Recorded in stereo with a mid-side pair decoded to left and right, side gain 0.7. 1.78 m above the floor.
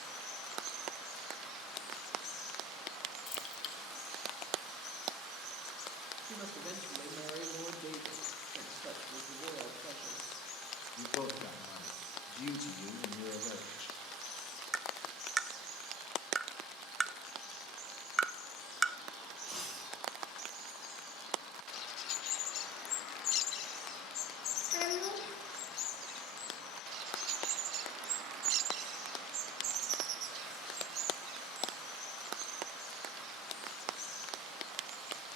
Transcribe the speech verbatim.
She must eventually marry Lord David, and such was the royal pleasure. You both got money, due to you when you were rich.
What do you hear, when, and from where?
3.3 s keys jangling: 40° left, 2.5 m
6.2 s a woman speaking: 20° right, 3.5 m
11.0 s a man speaking: 45° left, 3.5 m
14.7 s tapping: 15° right, 0.9 m
19.4 s a dropped coin: straight ahead, 8.5 m
24.7 s a child speaking: 60° left, 2.5 m